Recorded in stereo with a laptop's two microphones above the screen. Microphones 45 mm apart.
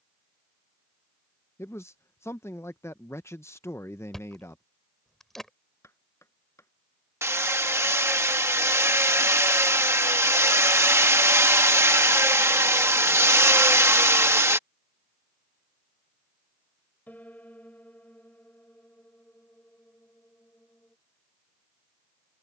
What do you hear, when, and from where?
1.6 s a man speaking: 70° left (ahead or behind)
4.1 s chewing: 5° left (ahead or behind)
5.8 s knocking: 80° left
7.2 s hammering: 75° right (ahead or behind)
17.1 s a piano: 40° left (ahead or behind)